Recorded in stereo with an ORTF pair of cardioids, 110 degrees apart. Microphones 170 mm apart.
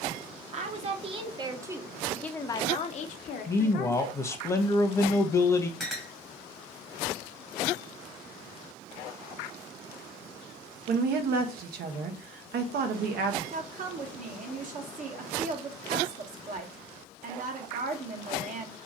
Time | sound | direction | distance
0.5 | a woman speaking | 40° right | 1.2 m
3.5 | a man speaking | 15° left | 0.9 m
5.8 | a clink | straight ahead | 1.0 m
10.9 | a woman speaking | 70° right | 1.0 m
13.5 | a woman speaking | 50° right | 1.3 m